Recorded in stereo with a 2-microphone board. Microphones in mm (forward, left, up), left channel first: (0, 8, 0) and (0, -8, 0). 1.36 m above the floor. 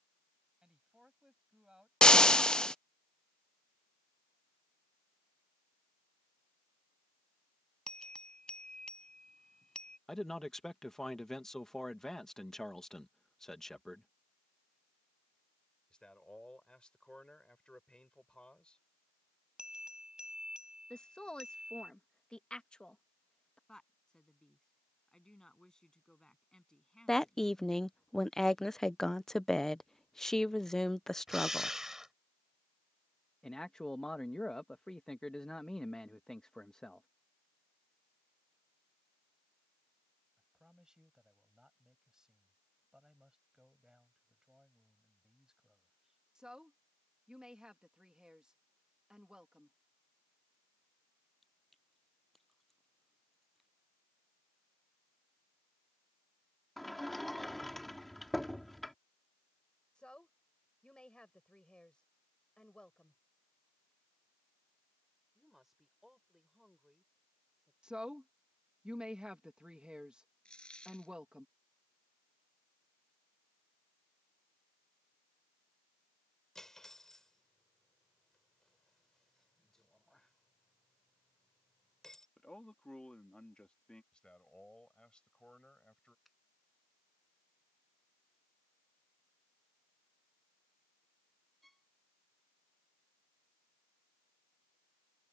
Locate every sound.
0.6 s a man speaking: 40° right (ahead or behind)
2.0 s frying: 65° left (ahead or behind)
7.9 s a bell: 55° left (ahead or behind)
10.1 s a man speaking: 35° left (ahead or behind)
15.9 s a man speaking: 85° left
19.6 s a bell: 55° right (ahead or behind)
20.9 s a woman speaking: 75° left (ahead or behind)
23.7 s a woman speaking: 50° left (ahead or behind)
27.1 s a woman speaking: 30° left (ahead or behind)
31.3 s a drill: 25° right (ahead or behind)
33.4 s a man speaking: 55° left (ahead or behind)
40.4 s a man speaking: 35° right (ahead or behind)
46.4 s a woman speaking: 50° right (ahead or behind)
51.4 s chewing: 20° left (ahead or behind)
56.8 s a sliding door: 15° left (ahead or behind)
60.0 s a woman speaking: 85° left
65.3 s a woman speaking: 10° right (ahead or behind)
67.8 s a woman speaking: 80° right
70.5 s a dropped coin: 85° left
76.5 s cutlery clinking: 35° left (ahead or behind)
82.4 s a man speaking: 60° left (ahead or behind)
84.1 s a man speaking: 75° left (ahead or behind)
86.2 s a finger snap: centre (ahead or behind)
91.6 s a violin: 10° left (ahead or behind)